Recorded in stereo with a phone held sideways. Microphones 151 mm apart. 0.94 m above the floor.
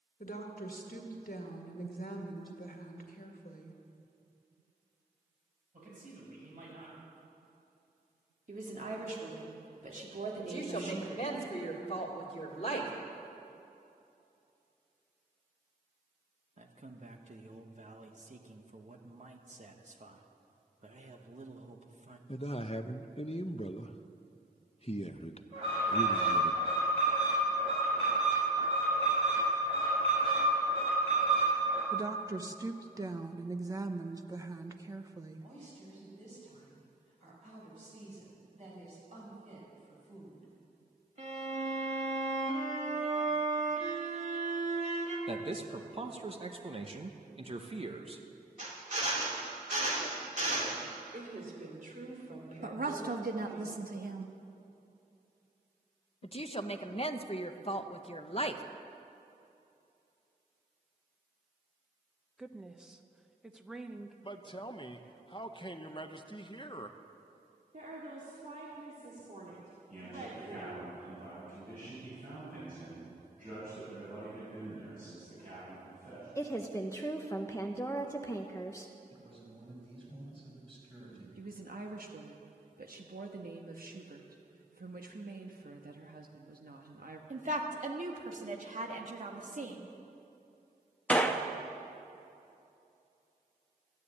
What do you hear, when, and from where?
0.2 s a woman speaking: 60° left (ahead or behind), 1.7 m
5.7 s a man speaking: 60° right (ahead or behind), 6 m
8.5 s a woman speaking: 55° right (ahead or behind), 2.5 m
10.4 s a woman speaking: 40° left (ahead or behind), 2.5 m
16.6 s a man speaking: 50° right (ahead or behind), 1.1 m
22.3 s a man speaking: 40° left (ahead or behind), 0.6 m
25.5 s an alarm: 40° right (ahead or behind), 6.5 m
31.9 s a woman speaking: 20° right (ahead or behind), 0.7 m
35.4 s a woman speaking: 45° right (ahead or behind), 4.5 m
41.2 s a violin: 45° right (ahead or behind), 1.6 m
45.3 s a man speaking: 40° right (ahead or behind), 0.9 m
48.6 s a drill: 50° right (ahead or behind), 2.5 m
51.1 s a woman speaking: 60° right (ahead or behind), 3 m
52.6 s a woman speaking: 70° right (ahead or behind), 1.1 m
56.2 s a woman speaking: 40° left (ahead or behind), 0.7 m
62.4 s a woman speaking: 5° right (ahead or behind), 0.7 m
64.2 s a man speaking: 30° left (ahead or behind), 0.7 m
67.7 s a woman speaking: 55° right (ahead or behind), 1.8 m
69.9 s a man speaking: 60° right (ahead or behind), 6.5 m
76.4 s a woman speaking: 20° left (ahead or behind), 0.7 m
79.1 s a man speaking: 35° right (ahead or behind), 4.5 m
81.4 s a woman speaking: 70° right (ahead or behind), 1.0 m
87.3 s a woman speaking: 50° right (ahead or behind), 1.4 m
91.1 s a gunshot: 10° left (ahead or behind), 0.8 m